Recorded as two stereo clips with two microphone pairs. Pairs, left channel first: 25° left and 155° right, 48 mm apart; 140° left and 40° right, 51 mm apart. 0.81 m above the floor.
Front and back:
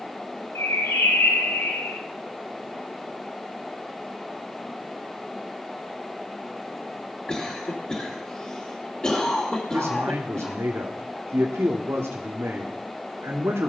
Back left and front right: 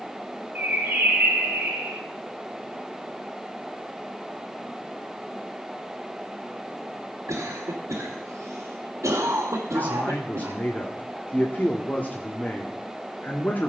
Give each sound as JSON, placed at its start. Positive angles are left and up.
{"t": 0.6, "sound": "a bird", "azimuth_deg": 15, "distance_m": 2.5}
{"t": 7.3, "sound": "a cough", "azimuth_deg": -40, "distance_m": 2.5}
{"t": 9.7, "sound": "a man speaking", "azimuth_deg": -165, "distance_m": 1.6}